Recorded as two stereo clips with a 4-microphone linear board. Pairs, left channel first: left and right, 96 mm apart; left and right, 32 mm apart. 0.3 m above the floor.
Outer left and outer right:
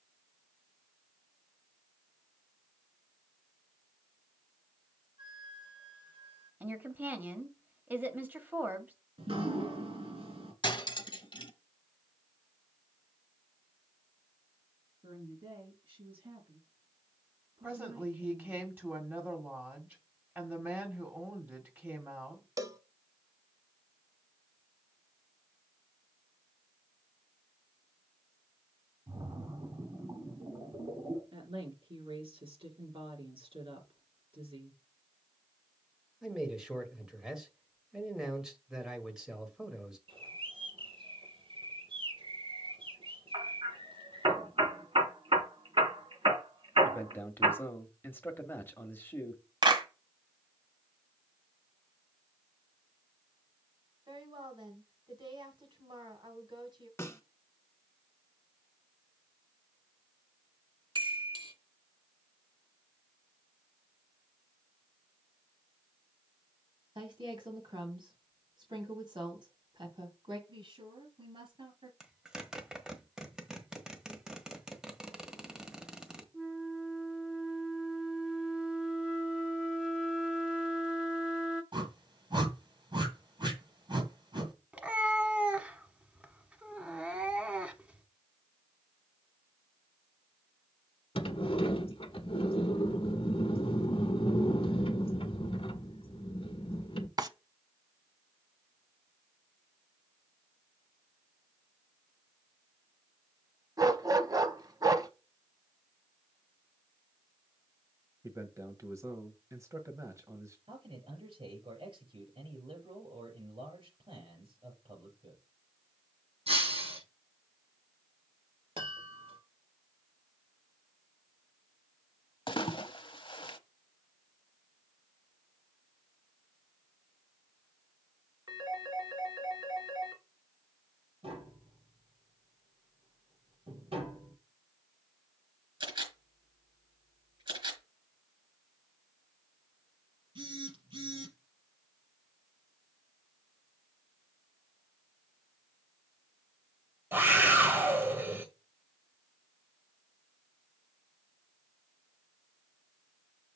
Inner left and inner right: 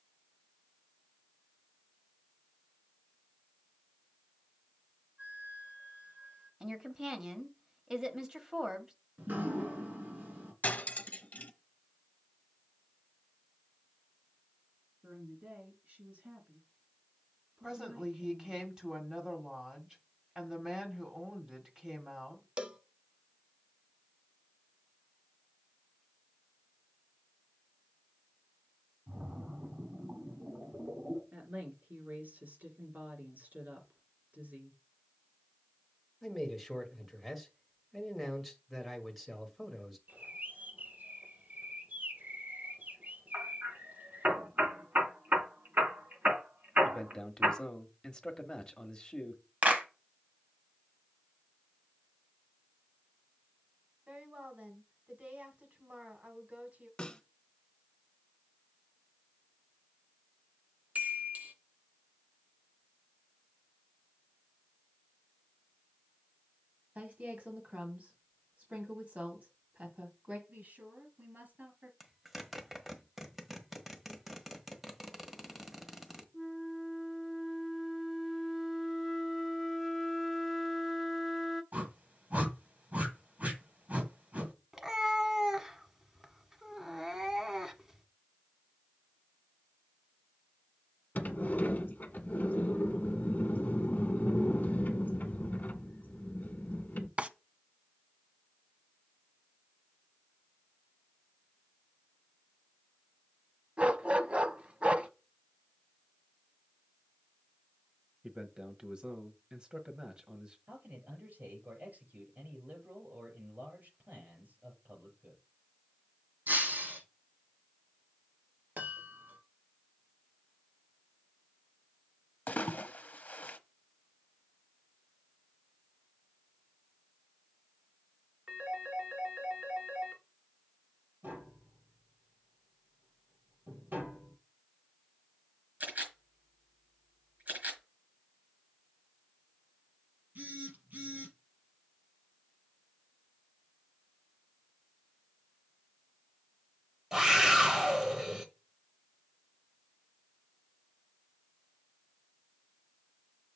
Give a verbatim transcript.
And your companion, is it Mister Forbes? During the day, she was happy. Presently he came to another lodge, and the man who owned it came out. At length he raised his stiffened body and stood up, dizzy. I made a short address and announced that I would sell photos. He bent down to his own and struck a match on his shoe. Very well then, the day after tomorrow I will go to your... Place the eggs on the crumbs, sprinkle with salt, pepper, grate. Be sure we must not forget. He bent down to his own and struck a match on his... How can it undertake or execute any liberal or enlarged plans of public good?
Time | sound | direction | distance
5.2 | a flute | 60° right (ahead or behind) | 4 m
6.6 | a woman speaking | 20° right (ahead or behind) | 1.5 m
9.2 | dripping | 75° right (ahead or behind) | 3 m
10.6 | cutlery clinking | 55° left (ahead or behind) | 1.2 m
15.0 | a woman speaking | 65° right (ahead or behind) | 3 m
17.6 | a woman speaking | 20° right (ahead or behind) | 1.9 m
22.6 | a cowbell | 35° right (ahead or behind) | 0.5 m
29.1 | a splash | 45° right (ahead or behind) | 2.5 m
31.3 | a woman speaking | 65° right (ahead or behind) | 3.5 m
36.2 | a man speaking | 5° right (ahead or behind) | 1.5 m
40.1 | a bird | 65° right (ahead or behind) | 4 m
43.3 | hammering | 70° right (ahead or behind) | 3 m
46.8 | a man speaking | 20° left (ahead or behind) | 1.4 m
49.6 | a clap | 55° right (ahead or behind) | 1.8 m
54.1 | a woman speaking | 55° right (ahead or behind) | 3 m
57.0 | a snare drum | 25° left (ahead or behind) | 1.3 m
61.0 | a chime | 60° right (ahead or behind) | 3 m
67.0 | a woman speaking | 55° right (ahead or behind) | 2 m
70.5 | a woman speaking | 60° right (ahead or behind) | 5 m
72.0 | a zipper | 5° right (ahead or behind) | 1.3 m
76.3 | a flute | 10° right (ahead or behind) | 1.2 m
81.7 | a whoosh | 55° right (ahead or behind) | 2.5 m
84.7 | a cat meowing | 15° right (ahead or behind) | 1.2 m
91.2 | a sliding door | 70° left (ahead or behind) | 1.0 m
97.2 | a drawer | 45° right (ahead or behind) | 0.6 m
103.8 | a dog barking | 40° right (ahead or behind) | 0.8 m
108.2 | a man speaking | 35° right (ahead or behind) | 1.2 m
110.7 | a man speaking | 65° right (ahead or behind) | 5.5 m
116.5 | breaking glass | 85° right | 4.5 m
118.8 | a chime | 75° right (ahead or behind) | 3 m
122.5 | a splash | 60° left (ahead or behind) | 0.7 m
128.5 | a phone ringing | 45° right (ahead or behind) | 2 m
131.2 | tapping | 85° right | 3.5 m
135.8 | a camera shutter | 60° right (ahead or behind) | 5 m
140.3 | a phone buzzing | 60° right (ahead or behind) | 5 m
147.1 | a scream | 20° right (ahead or behind) | 1.2 m